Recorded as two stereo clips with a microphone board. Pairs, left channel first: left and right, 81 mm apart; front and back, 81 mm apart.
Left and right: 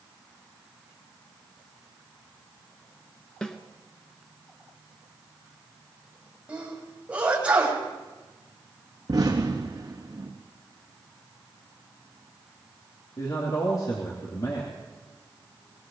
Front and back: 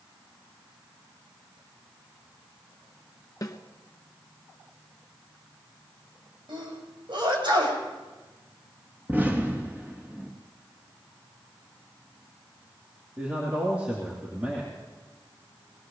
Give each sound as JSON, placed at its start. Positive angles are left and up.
{"t": 3.4, "sound": "a snare drum", "azimuth_deg": 10, "distance_m": 1.3}
{"t": 6.5, "sound": "a sneeze", "azimuth_deg": -165, "distance_m": 7.0}
{"t": 9.1, "sound": "an explosion", "azimuth_deg": -115, "distance_m": 3.0}
{"t": 13.2, "sound": "a man speaking", "azimuth_deg": 110, "distance_m": 3.0}